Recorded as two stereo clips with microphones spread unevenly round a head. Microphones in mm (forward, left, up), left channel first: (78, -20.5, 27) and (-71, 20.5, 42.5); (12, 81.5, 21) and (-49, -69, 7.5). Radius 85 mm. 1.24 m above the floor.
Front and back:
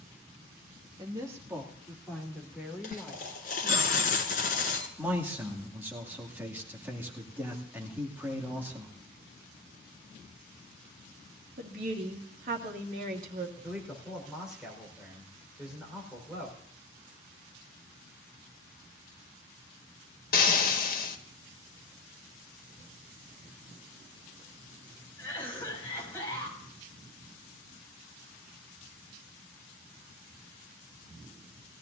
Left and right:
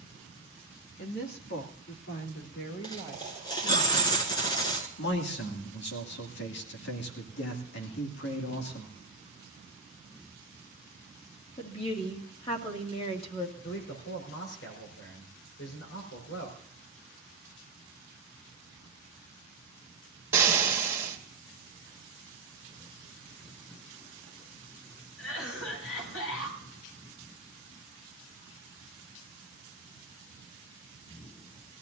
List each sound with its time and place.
1.0 s a woman speaking: 100° left, 2 m; by 3.8 s 60° left, 5.5 m
2.8 s a dropped coin: 15° left, 1.6 m
5.0 s a man speaking: 85° left, 2.5 m
11.6 s a woman speaking: 125° left, 2 m
13.6 s a man speaking: 80° left, 4.5 m
20.3 s frying: 35° right, 1.6 m
25.2 s a cough: 60° left, 6.5 m